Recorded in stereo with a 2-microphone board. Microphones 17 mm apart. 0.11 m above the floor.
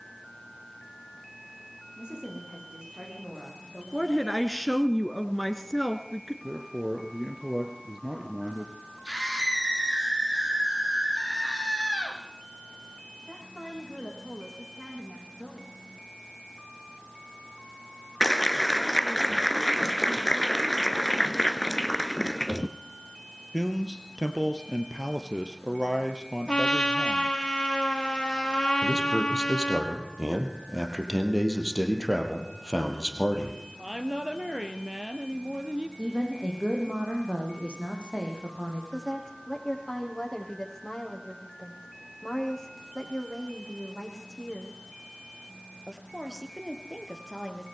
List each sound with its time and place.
2.0 s a woman speaking: 80° right, 8 m
3.9 s a woman speaking: centre (ahead or behind), 1.1 m
6.4 s a man speaking: 30° right (ahead or behind), 2.0 m
9.1 s a scream: 45° right (ahead or behind), 5.5 m
13.3 s a woman speaking: 15° left (ahead or behind), 6.5 m
18.2 s a clap: 40° left (ahead or behind), 1.1 m
23.5 s a man speaking: 30° right (ahead or behind), 2 m
26.5 s a trumpet: 60° left (ahead or behind), 2.5 m
28.8 s a man speaking: 15° right (ahead or behind), 3.5 m
33.8 s a woman speaking: 40° right (ahead or behind), 2 m
36.0 s a woman speaking: 70° right (ahead or behind), 5.5 m
38.9 s a woman speaking: 30° left (ahead or behind), 5 m
45.9 s a woman speaking: 15° left (ahead or behind), 2.5 m